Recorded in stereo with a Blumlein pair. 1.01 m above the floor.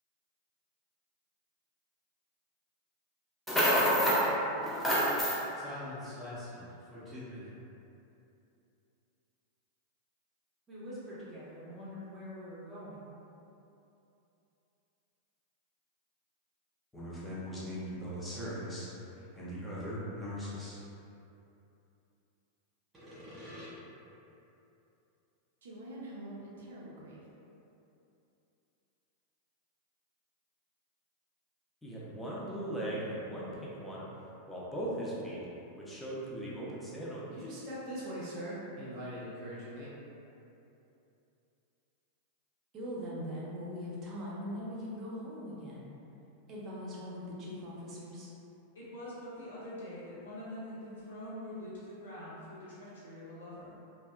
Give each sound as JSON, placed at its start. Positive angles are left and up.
{"t": 3.5, "sound": "a rattle", "azimuth_deg": 10, "distance_m": 0.5}
{"t": 5.6, "sound": "a man speaking", "azimuth_deg": -20, "distance_m": 0.6}
{"t": 10.7, "sound": "a woman speaking", "azimuth_deg": -20, "distance_m": 0.7}
{"t": 16.9, "sound": "a man speaking", "azimuth_deg": 5, "distance_m": 0.7}
{"t": 22.9, "sound": "sawing", "azimuth_deg": -15, "distance_m": 1.2}
{"t": 25.6, "sound": "a woman speaking", "azimuth_deg": -60, "distance_m": 0.5}
{"t": 31.8, "sound": "a man speaking", "azimuth_deg": 5, "distance_m": 0.6}
{"t": 37.3, "sound": "a man speaking", "azimuth_deg": -45, "distance_m": 0.8}
{"t": 42.7, "sound": "a woman speaking", "azimuth_deg": -35, "distance_m": 0.6}
{"t": 48.8, "sound": "a woman speaking", "azimuth_deg": 65, "distance_m": 0.9}